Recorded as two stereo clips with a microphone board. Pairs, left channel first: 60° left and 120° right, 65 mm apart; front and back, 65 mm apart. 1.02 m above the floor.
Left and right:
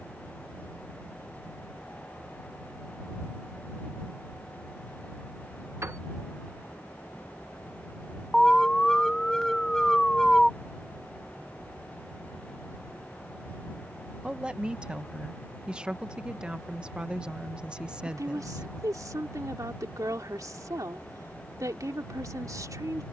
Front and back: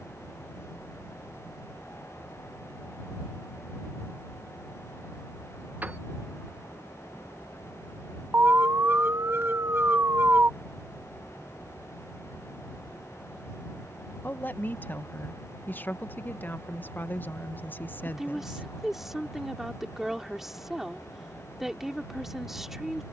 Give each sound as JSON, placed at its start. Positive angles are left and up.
{"t": 5.8, "sound": "a piano", "azimuth_deg": -120}
{"t": 8.3, "sound": "an alarm", "azimuth_deg": 140}
{"t": 14.2, "sound": "a woman speaking", "azimuth_deg": -50}
{"t": 18.1, "sound": "a woman speaking", "azimuth_deg": -95}